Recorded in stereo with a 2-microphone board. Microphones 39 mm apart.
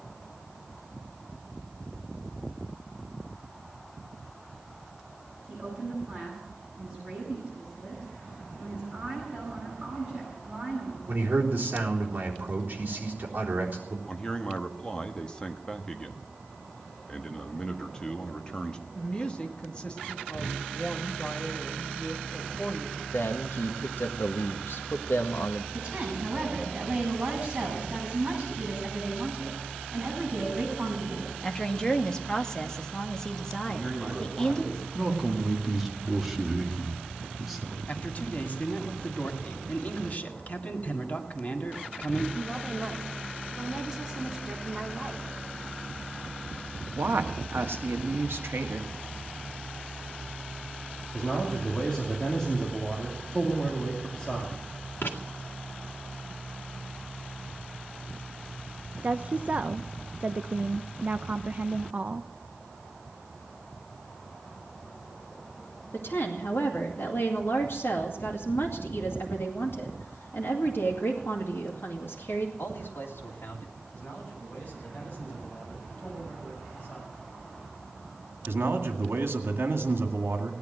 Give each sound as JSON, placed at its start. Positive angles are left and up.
{"t": 5.5, "sound": "a woman speaking", "side_deg": -15, "distance_m": 8.5}
{"t": 11.1, "sound": "a man speaking", "side_deg": -50, "distance_m": 3.5}
{"t": 14.1, "sound": "a man speaking", "side_deg": 20, "distance_m": 1.6}
{"t": 18.9, "sound": "a woman speaking", "side_deg": 25, "distance_m": 1.9}
{"t": 23.1, "sound": "a man speaking", "side_deg": 70, "distance_m": 1.3}
{"t": 25.7, "sound": "a woman speaking", "side_deg": -25, "distance_m": 7.5}
{"t": 31.4, "sound": "a woman speaking", "side_deg": 20, "distance_m": 1.5}
{"t": 33.6, "sound": "a man speaking", "side_deg": -5, "distance_m": 5.5}
{"t": 35.0, "sound": "a man speaking", "side_deg": -5, "distance_m": 2.5}
{"t": 37.9, "sound": "a man speaking", "side_deg": 40, "distance_m": 1.9}
{"t": 42.3, "sound": "a woman speaking", "side_deg": -15, "distance_m": 2.5}
{"t": 47.0, "sound": "a woman speaking", "side_deg": -75, "distance_m": 1.5}
{"t": 51.1, "sound": "a man speaking", "side_deg": 15, "distance_m": 2.5}
{"t": 55.0, "sound": "writing", "side_deg": 75, "distance_m": 2.0}
{"t": 59.0, "sound": "a woman speaking", "side_deg": -40, "distance_m": 0.5}
{"t": 65.9, "sound": "a woman speaking", "side_deg": 70, "distance_m": 2.5}
{"t": 72.6, "sound": "a man speaking", "side_deg": 70, "distance_m": 3.0}
{"t": 73.9, "sound": "a man speaking", "side_deg": 35, "distance_m": 7.5}
{"t": 78.5, "sound": "a man speaking", "side_deg": -85, "distance_m": 2.0}